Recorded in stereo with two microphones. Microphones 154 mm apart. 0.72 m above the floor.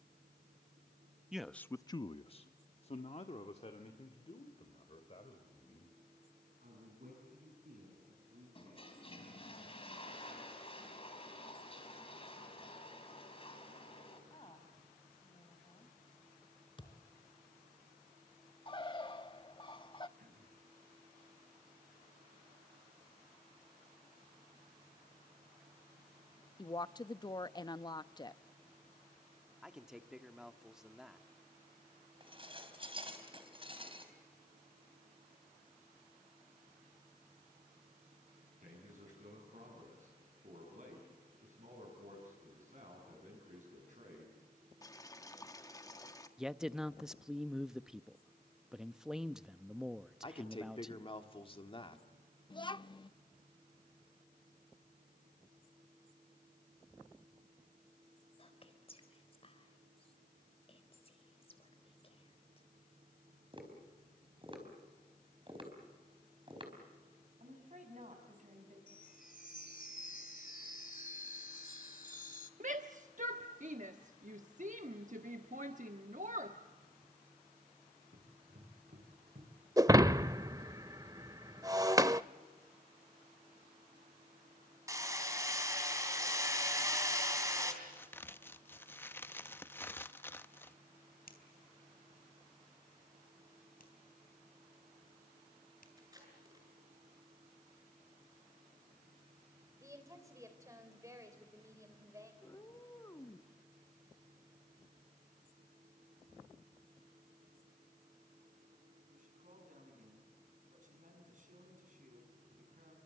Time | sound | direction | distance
1.3 | a man speaking | 5° right (ahead or behind) | 0.5 m
6.6 | a man speaking | 60° right (ahead or behind) | 7 m
8.6 | a toilet flushing | 35° left (ahead or behind) | 4 m
14.3 | a woman speaking | 35° left (ahead or behind) | 4.5 m
16.8 | a thud | 35° left (ahead or behind) | 3 m
18.6 | a bird | 30° left (ahead or behind) | 0.6 m
20.2 | throat clearing | 70° right (ahead or behind) | 3.5 m
26.6 | a woman speaking | 30° left (ahead or behind) | 0.5 m
29.6 | a man speaking | 5° right (ahead or behind) | 1.3 m
32.2 | dishes clattering | 35° right (ahead or behind) | 3 m
38.6 | a man speaking | 55° right (ahead or behind) | 8 m
44.8 | boiling | 25° left (ahead or behind) | 1.5 m
46.4 | a man speaking | 5° right (ahead or behind) | 0.5 m
50.2 | a man speaking | 35° left (ahead or behind) | 1.8 m
52.5 | a child speaking | 30° left (ahead or behind) | 0.5 m
58.4 | whispering | 40° left (ahead or behind) | 4 m
63.5 | tapping | 35° right (ahead or behind) | 4.5 m
67.4 | a woman speaking | 50° right (ahead or behind) | 6 m
68.9 | a chime | 60° left (ahead or behind) | 1.5 m
72.6 | a shout | 55° right (ahead or behind) | 1.0 m
78.1 | running footsteps | 70° right (ahead or behind) | 5.5 m
79.8 | breaking glass | 25° right (ahead or behind) | 0.6 m
84.9 | hammering | 20° right (ahead or behind) | 3.5 m
87.8 | a crack | 15° left (ahead or behind) | 0.6 m
91.3 | a finger snap | 70° left (ahead or behind) | 3.5 m
96.0 | tape being pulled | 25° right (ahead or behind) | 7.5 m
99.7 | a woman speaking | 20° right (ahead or behind) | 3.5 m
102.4 | a cat meowing | 20° left (ahead or behind) | 1.3 m
109.1 | a man speaking | 55° right (ahead or behind) | 8 m